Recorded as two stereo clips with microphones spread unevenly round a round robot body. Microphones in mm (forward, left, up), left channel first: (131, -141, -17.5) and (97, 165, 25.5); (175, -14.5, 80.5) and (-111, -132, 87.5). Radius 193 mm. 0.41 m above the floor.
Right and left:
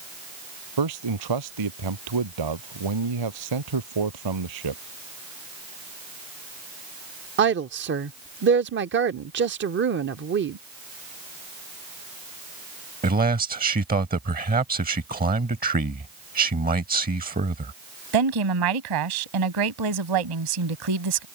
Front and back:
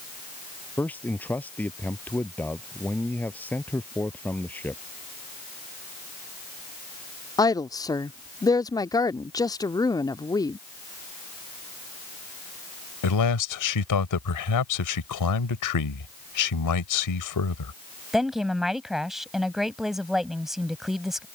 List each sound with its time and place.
0.8 s a man speaking: 110° left
7.4 s a woman speaking: 85° left
13.0 s a man speaking: 35° left
18.1 s a woman speaking: 115° left